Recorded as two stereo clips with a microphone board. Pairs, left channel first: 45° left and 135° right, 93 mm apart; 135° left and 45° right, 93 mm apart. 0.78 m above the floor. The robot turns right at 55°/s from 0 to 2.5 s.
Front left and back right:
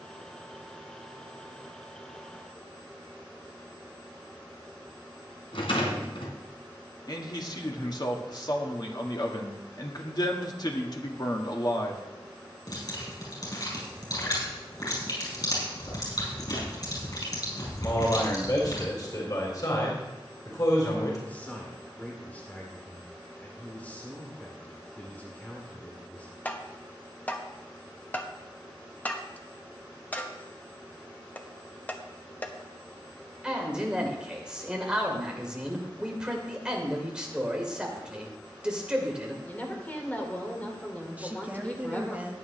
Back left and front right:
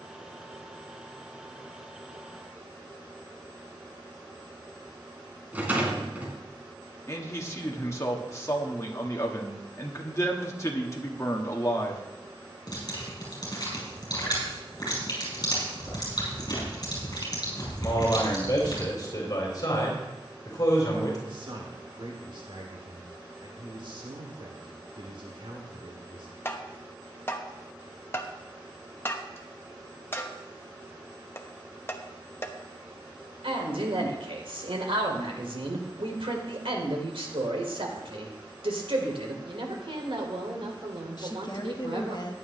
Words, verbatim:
And he seated himself solemnly on the oven, and condemned Titty to be burned alive. A small iron bedstead stood by its side, the clothes on which... The sun greatly staggered him, and he was so affected that his account of it was... And in any case, in our magazine, we print the end of each story separately, distributed. You never canned that well enough for them. She carried it in her head.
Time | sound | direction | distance
5.5 | a rattle | 30° left | 2.5 m
7.1 | a man speaking | 80° left | 1.5 m
12.7 | dripping | 90° left | 5.5 m
17.8 | a man speaking | 90° left | 3.5 m
21.3 | a man speaking | 25° right | 2.5 m
26.4 | tapping | 100° left | 1.0 m
33.4 | a man speaking | 55° right | 2.5 m
39.4 | a woman speaking | 25° right | 2.5 m
41.2 | a woman speaking | 155° left | 1.3 m